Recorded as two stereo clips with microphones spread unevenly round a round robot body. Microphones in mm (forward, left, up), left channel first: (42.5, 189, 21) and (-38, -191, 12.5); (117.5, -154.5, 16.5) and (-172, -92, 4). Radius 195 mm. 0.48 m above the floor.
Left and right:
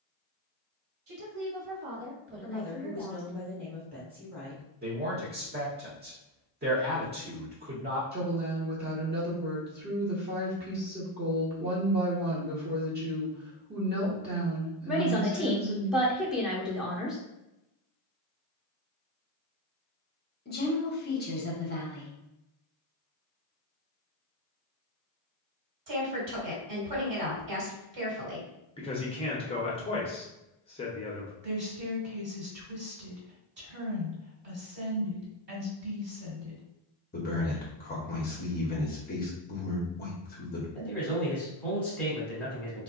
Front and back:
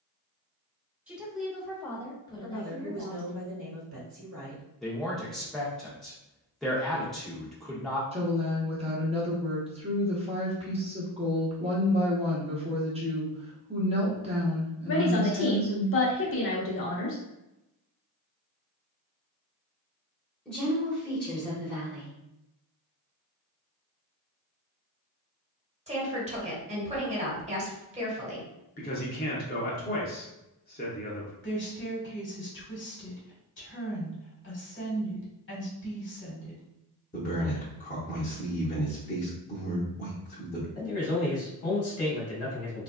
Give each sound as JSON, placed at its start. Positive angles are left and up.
{"t": 1.1, "sound": "a woman speaking", "azimuth_deg": -110, "distance_m": 1.6}
{"t": 2.4, "sound": "a woman speaking", "azimuth_deg": 165, "distance_m": 1.2}
{"t": 4.8, "sound": "a man speaking", "azimuth_deg": -105, "distance_m": 1.0}
{"t": 8.1, "sound": "a woman speaking", "azimuth_deg": -145, "distance_m": 1.3}
{"t": 14.9, "sound": "a woman speaking", "azimuth_deg": -15, "distance_m": 0.9}
{"t": 20.4, "sound": "a woman speaking", "azimuth_deg": 75, "distance_m": 0.9}
{"t": 25.9, "sound": "a woman speaking", "azimuth_deg": -130, "distance_m": 1.7}
{"t": 28.8, "sound": "a man speaking", "azimuth_deg": 15, "distance_m": 0.7}
{"t": 31.4, "sound": "a woman speaking", "azimuth_deg": -45, "distance_m": 1.9}
{"t": 37.1, "sound": "a man speaking", "azimuth_deg": 30, "distance_m": 0.8}
{"t": 40.8, "sound": "a man speaking", "azimuth_deg": -10, "distance_m": 1.5}